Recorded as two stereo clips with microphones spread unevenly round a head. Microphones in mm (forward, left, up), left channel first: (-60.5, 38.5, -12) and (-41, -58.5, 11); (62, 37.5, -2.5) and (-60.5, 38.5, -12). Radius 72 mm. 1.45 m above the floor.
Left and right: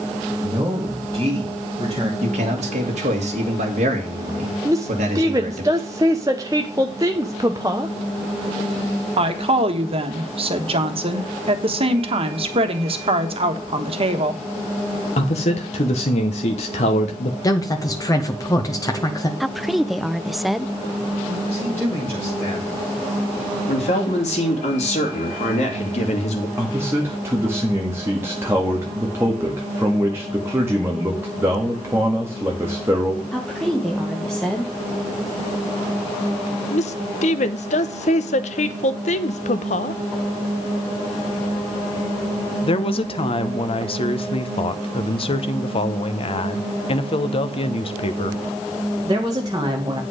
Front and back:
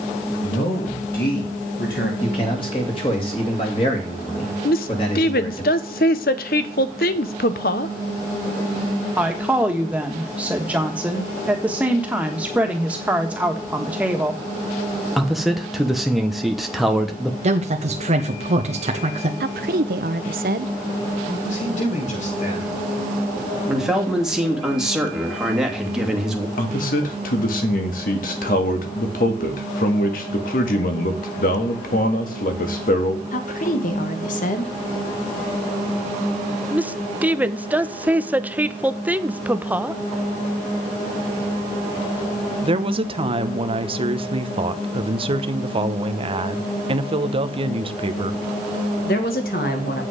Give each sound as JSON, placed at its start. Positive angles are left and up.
{"t": 0.4, "sound": "a man speaking", "azimuth_deg": -10, "distance_m": 2.5}
{"t": 2.2, "sound": "a man speaking", "azimuth_deg": -60, "distance_m": 1.9}
{"t": 4.7, "sound": "a woman speaking", "azimuth_deg": -5, "distance_m": 0.9}
{"t": 9.2, "sound": "a woman speaking", "azimuth_deg": -100, "distance_m": 1.4}
{"t": 15.2, "sound": "a man speaking", "azimuth_deg": 90, "distance_m": 1.1}
{"t": 17.4, "sound": "a woman speaking", "azimuth_deg": 150, "distance_m": 1.0}
{"t": 19.4, "sound": "a woman speaking", "azimuth_deg": -165, "distance_m": 0.7}
{"t": 21.2, "sound": "a man speaking", "azimuth_deg": 20, "distance_m": 7.0}
{"t": 23.7, "sound": "a man speaking", "azimuth_deg": 95, "distance_m": 2.5}
{"t": 26.6, "sound": "a man speaking", "azimuth_deg": -5, "distance_m": 1.9}
{"t": 33.3, "sound": "a woman speaking", "azimuth_deg": 15, "distance_m": 1.6}
{"t": 36.7, "sound": "a woman speaking", "azimuth_deg": 100, "distance_m": 0.8}
{"t": 42.6, "sound": "a woman speaking", "azimuth_deg": 135, "distance_m": 0.8}
{"t": 49.0, "sound": "a woman speaking", "azimuth_deg": -10, "distance_m": 1.7}